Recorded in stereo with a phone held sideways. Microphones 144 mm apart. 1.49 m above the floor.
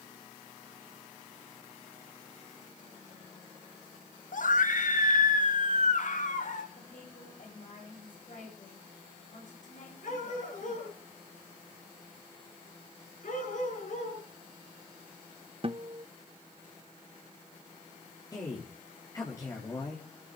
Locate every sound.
4.3 s a scream: 65° left (ahead or behind), 1.3 m; by 6.6 s 60° left (ahead or behind), 3 m
6.7 s a woman speaking: 60° left (ahead or behind), 8.5 m
10.0 s a dog barking: 60° left (ahead or behind), 9.5 m
15.6 s a guitar: 40° right (ahead or behind), 0.6 m
18.3 s a man speaking: 25° left (ahead or behind), 3 m